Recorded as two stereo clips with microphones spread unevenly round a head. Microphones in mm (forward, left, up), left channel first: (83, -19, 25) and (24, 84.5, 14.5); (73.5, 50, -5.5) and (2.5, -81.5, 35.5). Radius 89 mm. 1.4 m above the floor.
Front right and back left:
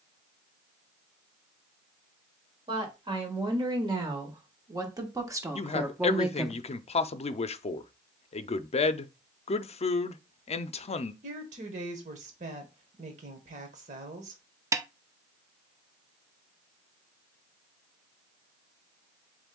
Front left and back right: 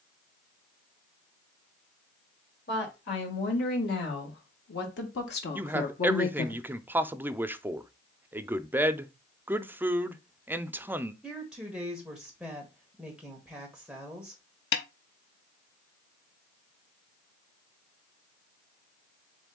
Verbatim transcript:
But I am wondering now what the bookstall You have clerk will make everything of. you can possibly wish for: a good bed, good food, and ton. Here two days were spent making pack saddles.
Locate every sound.
2.7 s a woman speaking: 75° left, 2.5 m; by 6.5 s 30° left, 0.8 m
5.5 s a man speaking: 35° right, 0.5 m
11.2 s a woman speaking: 150° left, 1.2 m
14.7 s a snare drum: 55° left, 0.5 m